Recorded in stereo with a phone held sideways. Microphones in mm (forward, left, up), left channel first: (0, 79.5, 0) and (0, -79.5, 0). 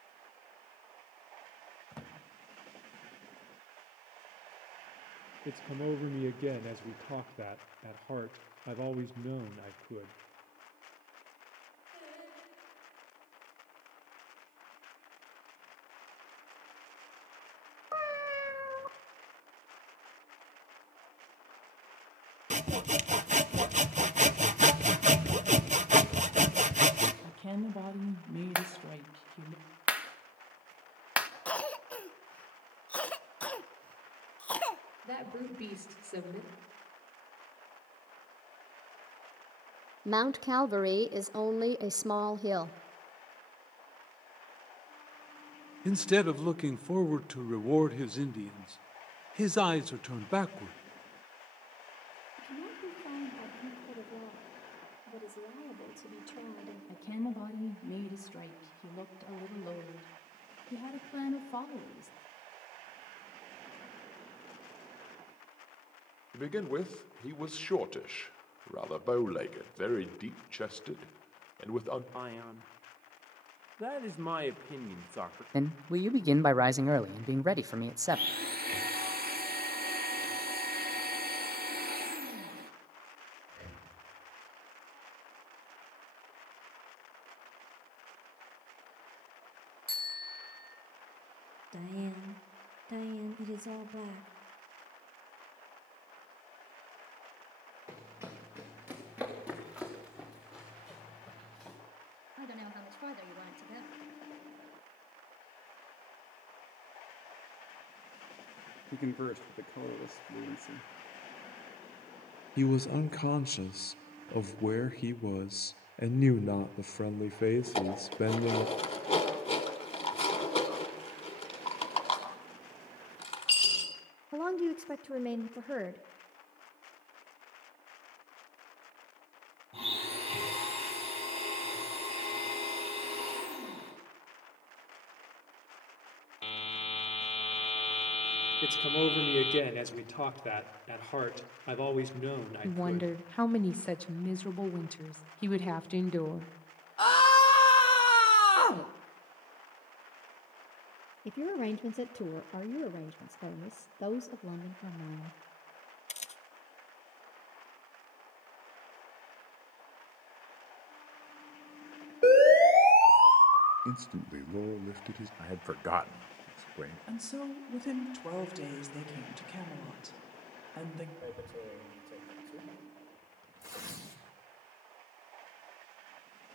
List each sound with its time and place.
1.9 s a drawer: 5° left (ahead or behind), 1.8 m
5.5 s a man speaking: 60° right (ahead or behind), 0.6 m
11.9 s singing: 60° right (ahead or behind), 8 m
17.9 s a cat meowing: 20° right (ahead or behind), 1.1 m
22.5 s sawing: 50° right (ahead or behind), 0.9 m
27.2 s a woman speaking: 40° right (ahead or behind), 1.6 m
28.6 s a clap: 10° right (ahead or behind), 1.6 m
31.4 s a cough: 10° left (ahead or behind), 0.9 m
35.0 s a woman speaking: 75° right (ahead or behind), 4 m
40.0 s a woman speaking: 25° right (ahead or behind), 0.6 m
45.9 s a man speaking: 5° right (ahead or behind), 0.7 m
52.4 s a woman speaking: 35° left (ahead or behind), 2 m
56.9 s a woman speaking: 20° left (ahead or behind), 3 m
66.3 s a man speaking: 5° left (ahead or behind), 1.3 m
72.1 s a man speaking: 15° right (ahead or behind), 1.0 m
75.5 s a man speaking: 20° right (ahead or behind), 0.6 m
78.1 s a blender: 70° right (ahead or behind), 2 m
83.5 s breathing: 65° right (ahead or behind), 4 m
89.9 s a bicycle bell: 85° right, 6 m
91.7 s a woman speaking: 55° right (ahead or behind), 2 m
97.9 s running footsteps: 15° right (ahead or behind), 6.5 m; by 101.8 s centre (ahead or behind), 7 m
102.4 s a woman speaking: 80° right, 2 m
108.9 s a man speaking: 70° left (ahead or behind), 0.9 m
112.6 s a man speaking: 85° left, 0.8 m
117.7 s dishes clattering: 40° left (ahead or behind), 4 m
124.3 s a woman speaking: 10° right (ahead or behind), 0.8 m
129.7 s a blender: 40° right (ahead or behind), 9 m
136.4 s a buzzer: 40° left (ahead or behind), 0.6 m
138.6 s a man speaking: 50° left (ahead or behind), 1.8 m
142.6 s a woman speaking: 10° left (ahead or behind), 1.1 m
147.0 s a scream: 35° left (ahead or behind), 1.0 m
151.2 s a woman speaking: 45° left (ahead or behind), 0.7 m
156.1 s a camera shutter: 45° left (ahead or behind), 0.6 m
162.2 s a siren: 75° right (ahead or behind), 5 m; by 163.8 s 85° right, 6 m
163.8 s a man speaking: 70° right (ahead or behind), 0.8 m
165.4 s a man speaking: 20° right (ahead or behind), 0.8 m
167.1 s a woman speaking: 5° right (ahead or behind), 3 m
171.2 s tearing paper: 25° right (ahead or behind), 5.5 m